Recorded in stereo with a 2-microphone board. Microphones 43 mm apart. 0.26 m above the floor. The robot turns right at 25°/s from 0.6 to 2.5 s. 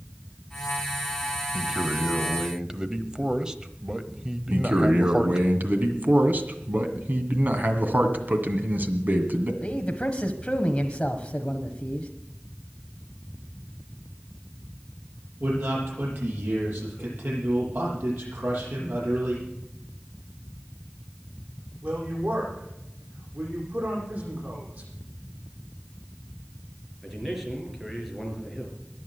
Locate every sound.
1.5 s a man speaking: 20° right (ahead or behind), 0.9 m
4.5 s a man speaking: 50° right (ahead or behind), 2 m
9.6 s a man speaking: 25° left (ahead or behind), 1.3 m
15.4 s a man speaking: 55° right (ahead or behind), 8 m
21.8 s a woman speaking: 45° right (ahead or behind), 9 m
27.0 s a man speaking: 5° right (ahead or behind), 5 m